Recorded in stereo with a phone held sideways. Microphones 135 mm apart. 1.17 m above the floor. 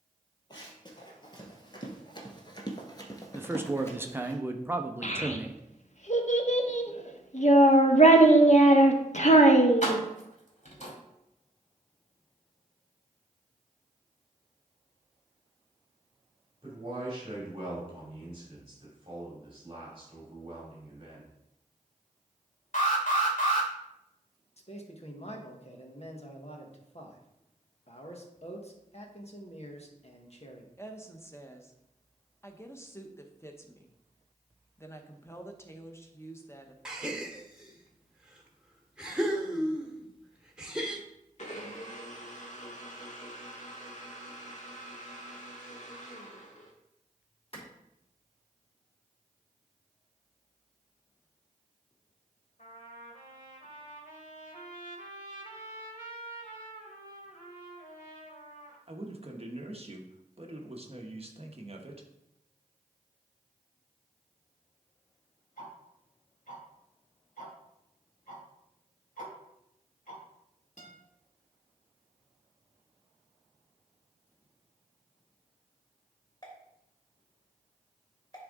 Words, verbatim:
The first war of this kind would probably terminate. You're running out of time. But why should I dwell upon the incidents that followed this last overwhelming event? Space between my bulkhead and the men's I allotted to five. Bowers, Oates, Atkinson, Mears, and Cherry. Edison says, I get a suit that fits me. Then I compel the tailors to use that. I would have gone to nurse you, but it was no use thinking of it.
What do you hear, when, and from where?
0.5 s running footsteps: 30° left (ahead or behind), 2 m; by 4.3 s 10° left (ahead or behind), 1.5 m
3.3 s a man speaking: 15° right (ahead or behind), 0.6 m
5.0 s a child speaking: 55° left (ahead or behind), 1.0 m
9.8 s keys jangling: 55° left (ahead or behind), 2.5 m
16.6 s a man speaking: 40° right (ahead or behind), 2.5 m
22.7 s an alarm: 60° left (ahead or behind), 2 m
24.6 s a man speaking: 45° left (ahead or behind), 1.2 m
30.8 s a woman speaking: 20° left (ahead or behind), 0.8 m
36.9 s a gasp: 5° right (ahead or behind), 1.1 m
41.4 s a blender: 55° left (ahead or behind), 1.3 m
47.5 s a clap: 45° left (ahead or behind), 3 m
52.6 s a trumpet: 60° left (ahead or behind), 1.9 m
58.9 s a man speaking: 45° right (ahead or behind), 1.1 m
65.6 s ticking: 65° left (ahead or behind), 2.5 m
70.8 s a guitar: 55° left (ahead or behind), 1.8 m
76.4 s a pop: 25° left (ahead or behind), 2.5 m